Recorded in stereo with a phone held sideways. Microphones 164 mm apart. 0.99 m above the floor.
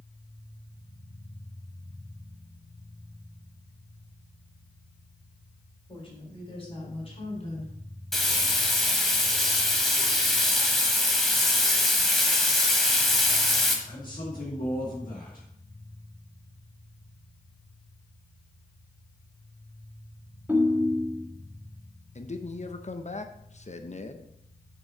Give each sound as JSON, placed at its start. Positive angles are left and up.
{"t": 5.9, "sound": "a woman speaking", "side_deg": 35, "distance_m": 3.0}
{"t": 8.1, "sound": "frying", "side_deg": 0, "distance_m": 1.6}
{"t": 13.8, "sound": "a man speaking", "side_deg": 65, "distance_m": 2.5}
{"t": 20.5, "sound": "a ringtone", "side_deg": -10, "distance_m": 1.4}
{"t": 22.1, "sound": "a man speaking", "side_deg": 50, "distance_m": 0.8}